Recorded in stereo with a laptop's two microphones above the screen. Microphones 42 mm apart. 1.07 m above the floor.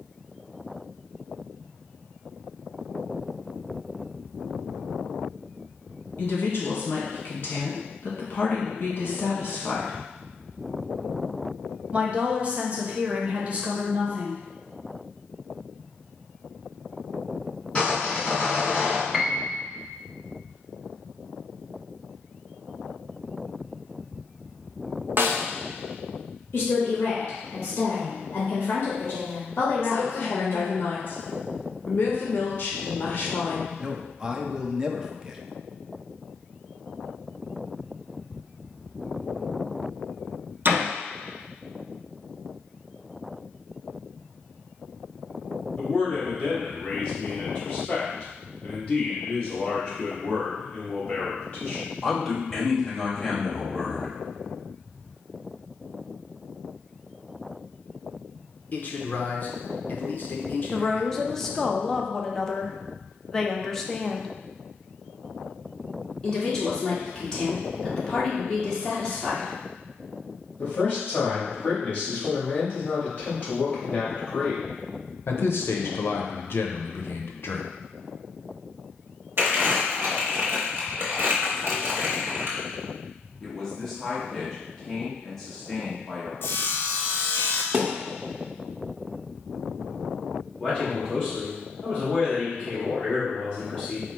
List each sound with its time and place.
6.2 s a woman speaking: 50° left (ahead or behind), 1.6 m
11.9 s a woman speaking: 30° right (ahead or behind), 1.0 m
17.8 s sawing: 25° left (ahead or behind), 2 m
19.1 s a piano: centre (ahead or behind), 0.6 m
25.2 s a snare drum: 50° right (ahead or behind), 0.6 m
26.5 s a woman speaking: 45° left (ahead or behind), 1.2 m
29.8 s a woman speaking: 45° left (ahead or behind), 1.0 m
33.8 s a man speaking: 15° right (ahead or behind), 0.6 m
40.6 s a door slam: 45° right (ahead or behind), 0.6 m
45.8 s a man speaking: 25° left (ahead or behind), 1.8 m
52.0 s a man speaking: 5° left (ahead or behind), 1.4 m
58.7 s a man speaking: 40° left (ahead or behind), 0.7 m
60.7 s a woman speaking: 10° left (ahead or behind), 0.6 m
66.2 s a woman speaking: 20° left (ahead or behind), 1.5 m
70.6 s a man speaking: 35° left (ahead or behind), 1.9 m
75.3 s a man speaking: 60° left (ahead or behind), 0.6 m
79.4 s crumpling: 55° right (ahead or behind), 1.0 m
83.4 s a man speaking: 10° left (ahead or behind), 1.0 m
86.4 s sawing: 60° left (ahead or behind), 0.6 m
87.7 s a thud: 15° right (ahead or behind), 0.8 m
90.6 s a man speaking: 25° left (ahead or behind), 1.5 m